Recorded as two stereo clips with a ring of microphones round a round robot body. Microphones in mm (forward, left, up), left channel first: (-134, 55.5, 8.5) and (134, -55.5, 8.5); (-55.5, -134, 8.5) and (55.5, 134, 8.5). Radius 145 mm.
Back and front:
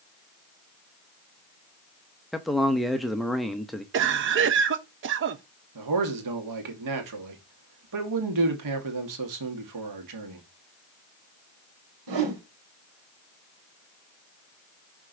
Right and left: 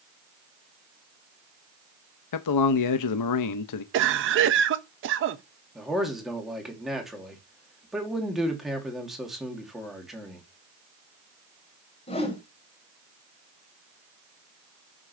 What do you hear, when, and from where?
2.3 s a man speaking: 115° right, 0.6 m
3.9 s a cough: 25° left, 0.5 m
5.8 s a man speaking: 20° right, 2.0 m
12.1 s a whoosh: 40° right, 1.8 m